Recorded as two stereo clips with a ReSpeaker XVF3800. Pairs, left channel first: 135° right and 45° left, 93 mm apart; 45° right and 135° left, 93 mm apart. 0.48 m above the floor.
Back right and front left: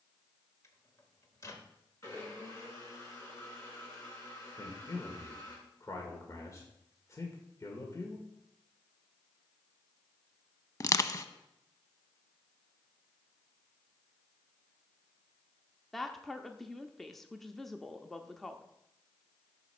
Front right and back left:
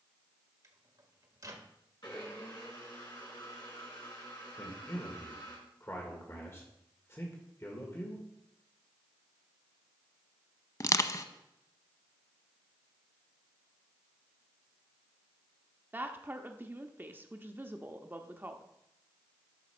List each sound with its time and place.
0.6 s a microwave: 175° left, 1.2 m
2.0 s a blender: 80° right, 5.5 m
4.6 s a man speaking: 95° right, 1.6 m
10.8 s crushing: 90° right, 0.5 m
15.9 s a woman speaking: 145° left, 0.7 m